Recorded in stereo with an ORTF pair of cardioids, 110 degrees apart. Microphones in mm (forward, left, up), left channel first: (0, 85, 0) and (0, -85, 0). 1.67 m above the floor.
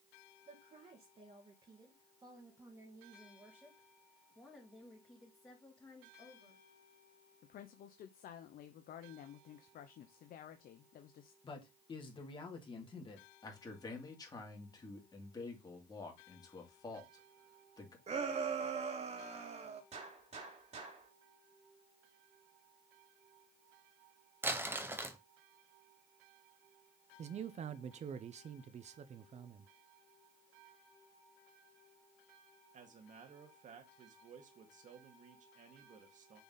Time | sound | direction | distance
0.5 | a woman speaking | 50° right | 2.0 m
7.4 | a woman speaking | 60° left | 0.8 m
11.4 | a man speaking | 30° left | 2.5 m
13.4 | a man speaking | 25° left | 2.5 m
18.1 | a shout | 40° right | 1.4 m
19.9 | a gunshot | 45° right | 2.5 m
24.4 | crumpling | 10° right | 1.0 m
27.2 | a man speaking | 40° right | 0.7 m
32.7 | a man speaking | 50° right | 2.0 m